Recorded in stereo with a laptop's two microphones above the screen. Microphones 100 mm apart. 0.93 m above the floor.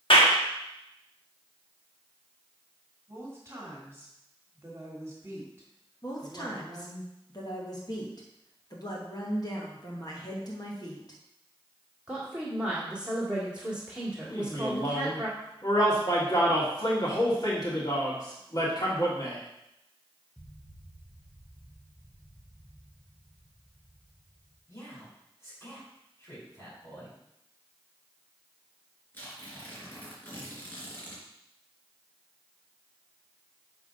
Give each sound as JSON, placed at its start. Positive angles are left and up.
{"t": 0.1, "sound": "a clap", "side_deg": 60, "distance_m": 1.5}
{"t": 3.1, "sound": "a woman speaking", "side_deg": -25, "distance_m": 2.0}
{"t": 6.0, "sound": "a woman speaking", "side_deg": 40, "distance_m": 1.3}
{"t": 12.1, "sound": "a woman speaking", "side_deg": -10, "distance_m": 2.0}
{"t": 14.3, "sound": "a man speaking", "side_deg": 40, "distance_m": 2.5}
{"t": 20.4, "sound": "an explosion", "side_deg": 10, "distance_m": 1.0}
{"t": 24.7, "sound": "a man speaking", "side_deg": 30, "distance_m": 4.0}
{"t": 29.1, "sound": "tearing paper", "side_deg": 20, "distance_m": 3.0}